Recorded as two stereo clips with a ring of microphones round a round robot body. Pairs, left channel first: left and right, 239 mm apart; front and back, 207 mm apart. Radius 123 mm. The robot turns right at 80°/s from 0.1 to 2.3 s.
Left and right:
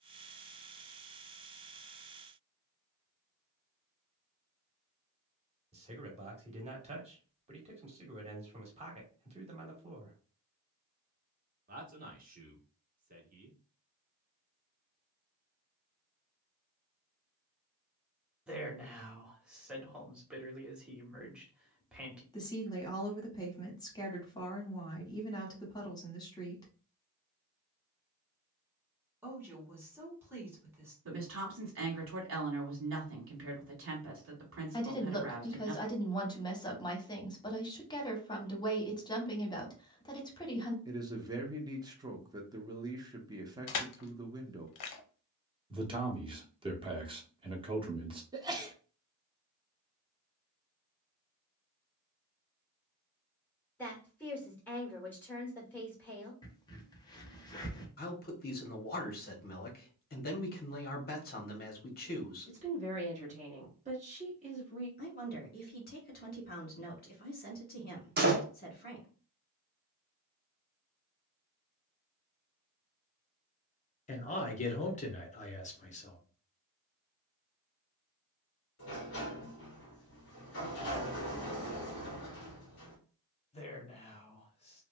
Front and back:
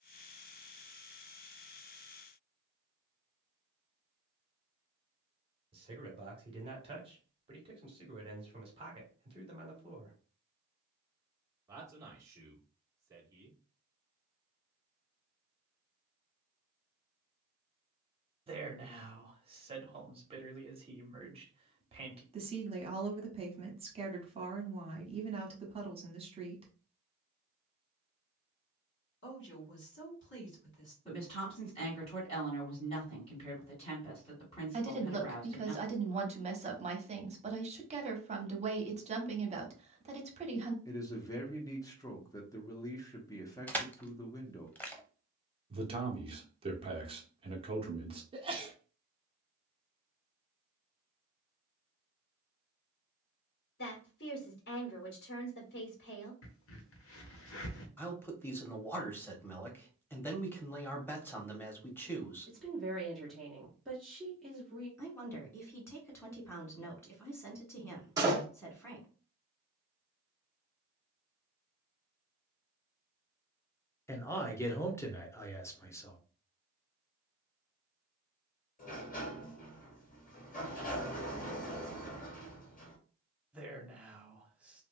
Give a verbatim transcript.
The cigarette box he did not touch, but he took some cigarette ends from his pocket and threw them on the floor. "That's a nice shoe," said he. There now," said Holmes bitterly as he emerged, panting. The seed lay all over the pavement, scattered far and wide, even out to the puddles in the street. Ojo was so pleased with this. But Miss Thompson's anger toward Eleanor was nothing compared with the tempest that the principal I didn't had look aroused because I didn't want to mess up my things, but I should gather from the way it's jumping about that it's pretty hun- It is a very neat stroke that the release should be effected through the window. The Tommies, their packs and accoutrements that fiercest anger which turns the face pale. I'll put these in the water, said Melick, and then we can lay our bets on them as we choose. It's been very entertaining, but she is re- I wonder if he'd take a twenty-pound note if I sent it to him, said Frank. Can I get home tonight? I asked myself. There now.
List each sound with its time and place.
5.7 s a man speaking: 135° right, 1.3 m
11.7 s a man speaking: 115° right, 1.0 m
18.5 s a man speaking: 170° right, 1.2 m
22.3 s a woman speaking: 150° left, 1.1 m
29.2 s a woman speaking: 10° right, 1.8 m
31.1 s a woman speaking: 65° right, 1.4 m
34.7 s a woman speaking: 150° left, 0.9 m
40.9 s a man speaking: 45° right, 0.7 m
43.7 s crushing: 85° left, 0.7 m
45.7 s a man speaking: 140° right, 0.9 m
48.3 s a sneeze: 145° right, 0.7 m
53.8 s a woman speaking: 10° left, 1.8 m
56.4 s a crack: 15° left, 0.7 m
58.0 s a man speaking: 75° left, 1.1 m
62.5 s a woman speaking: 90° right, 1.0 m
65.0 s a woman speaking: 70° left, 1.6 m
68.2 s a door slam: 115° right, 1.0 m
74.1 s a man speaking: 65° left, 0.9 m
78.8 s a sliding door: 50° left, 1.4 m
83.5 s a man speaking: 105° left, 1.1 m